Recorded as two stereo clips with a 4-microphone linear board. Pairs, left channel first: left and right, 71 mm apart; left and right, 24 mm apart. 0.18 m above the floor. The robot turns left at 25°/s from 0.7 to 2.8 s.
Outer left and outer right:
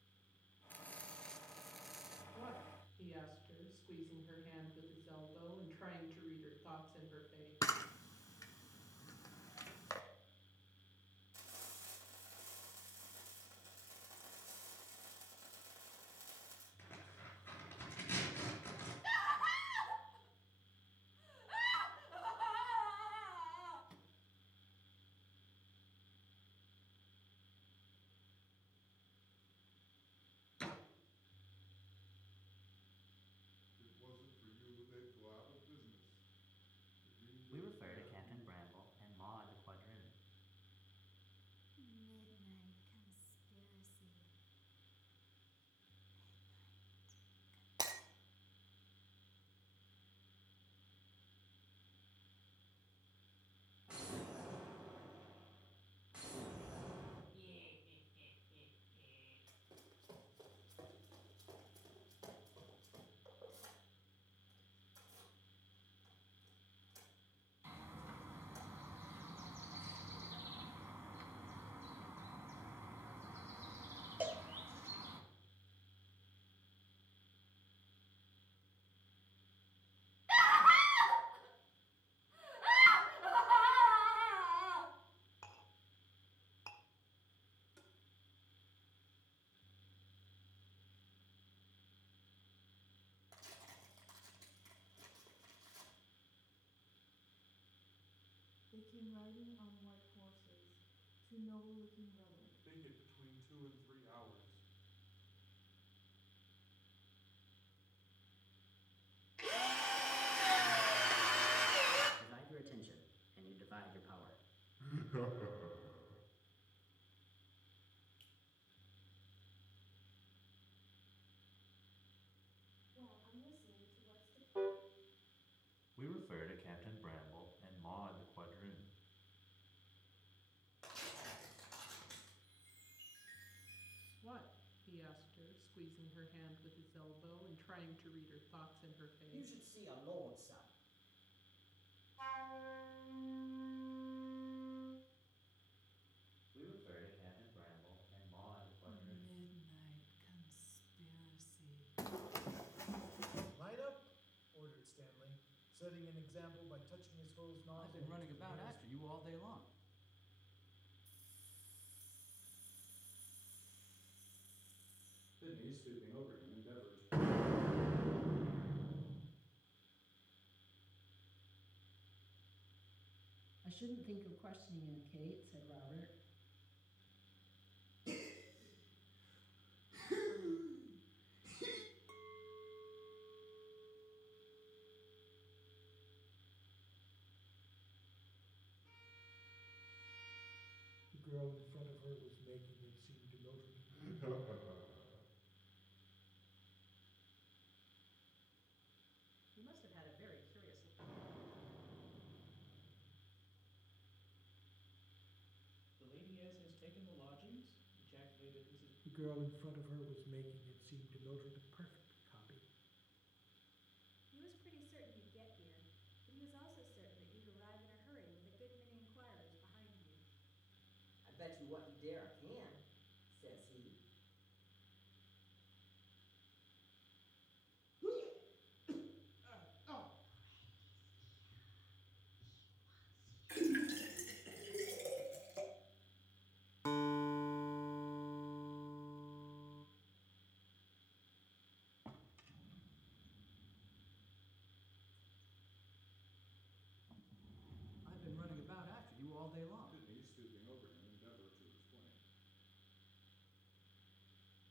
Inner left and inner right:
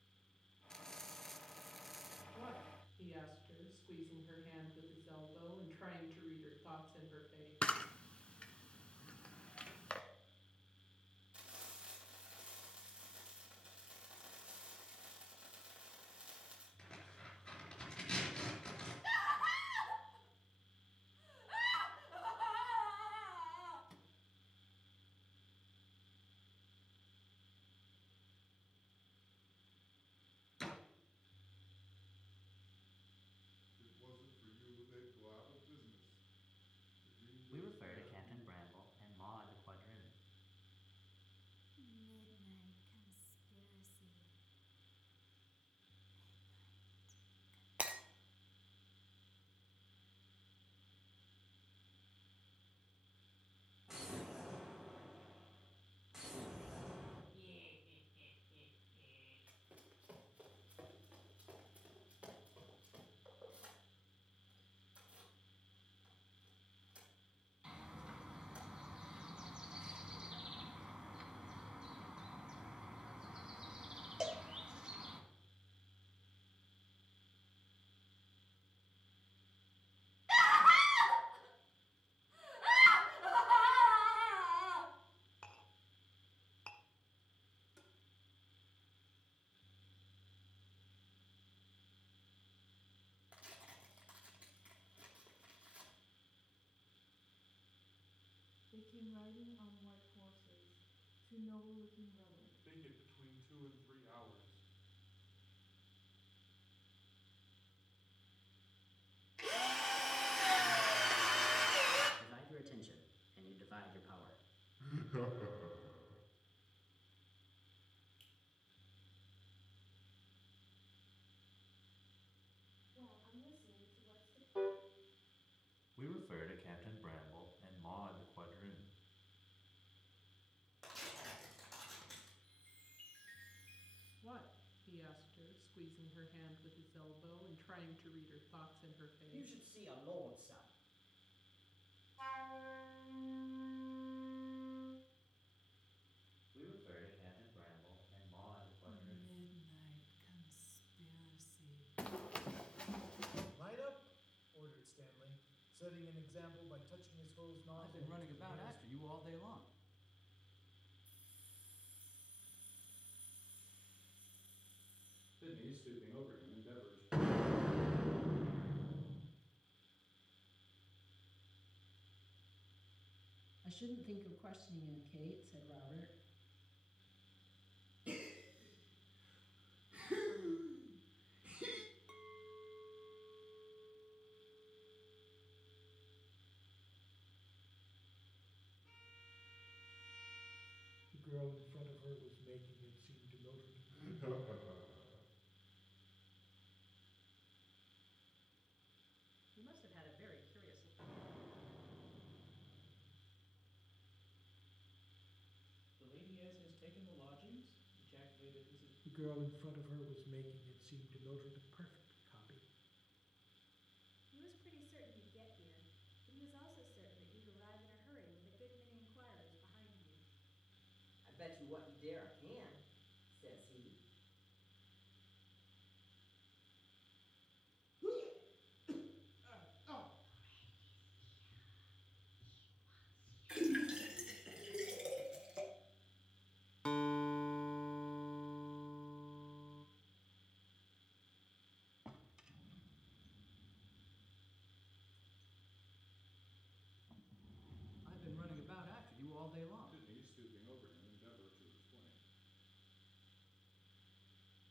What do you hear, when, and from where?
0.7 s frying: 25° left, 0.8 m; by 2.2 s 10° right, 0.8 m
2.3 s a woman speaking: 20° left (ahead or behind), 5 m; by 7.5 s 10° left (ahead or behind), 5 m
7.6 s a camera shutter: 50° left (ahead or behind), 0.9 m
9.7 s a cupboard door: 30° right (ahead or behind), 2.5 m
11.3 s frying: 45° right (ahead or behind), 4.5 m
16.8 s tearing paper: 35° left (ahead or behind), 3.5 m
19.0 s a scream: 5° left (ahead or behind), 1.2 m
23.9 s a microwave: 15° right (ahead or behind), 1.0 m
30.6 s a door slam: 15° left (ahead or behind), 1.7 m
33.7 s a man speaking: 20° left (ahead or behind), 3.5 m
37.5 s a man speaking: 30° right (ahead or behind), 1.2 m
41.8 s whispering: 10° left (ahead or behind), 1.3 m
47.8 s breaking glass: 70° right (ahead or behind), 1.0 m
53.9 s an explosion: 15° right (ahead or behind), 5 m
57.3 s laughter: 5° left (ahead or behind), 4 m
59.5 s running footsteps: 75° right (ahead or behind), 3 m; by 63.1 s 60° right (ahead or behind), 6.5 m
63.2 s keys jangling: 55° right (ahead or behind), 5 m
67.6 s a bird: 35° right (ahead or behind), 2.0 m
74.2 s a cowbell: 25° right (ahead or behind), 1.3 m
80.3 s a scream: 20° right (ahead or behind), 1.7 m
85.4 s a clink: 45° left (ahead or behind), 0.9 m
87.8 s tapping: 5° left (ahead or behind), 2.5 m
93.3 s tearing paper: 65° right (ahead or behind), 2.5 m
98.7 s a woman speaking: 45° left (ahead or behind), 4 m
102.7 s a man speaking: 50° right (ahead or behind), 5 m
109.4 s a drill: 10° left (ahead or behind), 2.5 m
112.2 s a man speaking: 25° right (ahead or behind), 2.5 m
114.8 s laughter: 25° left (ahead or behind), 1.7 m
118.2 s a finger snap: 15° left (ahead or behind), 4.5 m
123.0 s a woman speaking: 60° right (ahead or behind), 6.5 m
124.5 s a piano: 30° right (ahead or behind), 2.5 m
126.0 s a man speaking: 15° left (ahead or behind), 1.4 m
130.8 s tearing paper: 10° left (ahead or behind), 5.5 m
132.4 s a chime: 50° left (ahead or behind), 6 m
134.2 s a woman speaking: 5° right (ahead or behind), 1.9 m
139.3 s a man speaking: 60° right (ahead or behind), 6 m
142.2 s a flute: 20° left (ahead or behind), 4 m
146.5 s a man speaking: 25° right (ahead or behind), 4 m
148.9 s whispering: 10° left (ahead or behind), 1.1 m
152.0 s running footsteps: 55° left (ahead or behind), 0.7 m; by 153.4 s 35° left (ahead or behind), 1.4 m
153.6 s a man speaking: centre (ahead or behind), 4 m
157.8 s a man speaking: centre (ahead or behind), 1.1 m
161.1 s keys jangling: 60° right (ahead or behind), 4.5 m
165.4 s a man speaking: 55° right (ahead or behind), 5 m
167.1 s an explosion: 30° right (ahead or behind), 1.9 m
173.6 s a woman speaking: 25° right (ahead or behind), 3.5 m
178.1 s a gasp: 65° right (ahead or behind), 4.5 m
182.1 s a clink: 40° right (ahead or behind), 0.8 m
188.8 s a violin: 15° left (ahead or behind), 6.5 m
191.1 s a man speaking: 70° right (ahead or behind), 3 m
193.9 s laughter: 15° right (ahead or behind), 7 m
199.6 s a man speaking: 50° right (ahead or behind), 2.5 m
201.0 s an explosion: 15° right (ahead or behind), 5 m
206.0 s a man speaking: centre (ahead or behind), 3.5 m
209.1 s a man speaking: 30° right (ahead or behind), 2 m
214.3 s a woman speaking: centre (ahead or behind), 3.5 m
221.2 s a man speaking: 45° right (ahead or behind), 7.5 m
228.0 s a shout: 15° left (ahead or behind), 1.6 m
230.3 s whispering: 70° left (ahead or behind), 4.5 m
233.5 s a splash: 35° right (ahead or behind), 2 m
236.8 s a guitar: 40° left (ahead or behind), 0.7 m
242.1 s a drawer: 30° right (ahead or behind), 0.8 m
248.1 s a man speaking: 45° right (ahead or behind), 1.5 m
249.9 s a man speaking: 60° right (ahead or behind), 2.5 m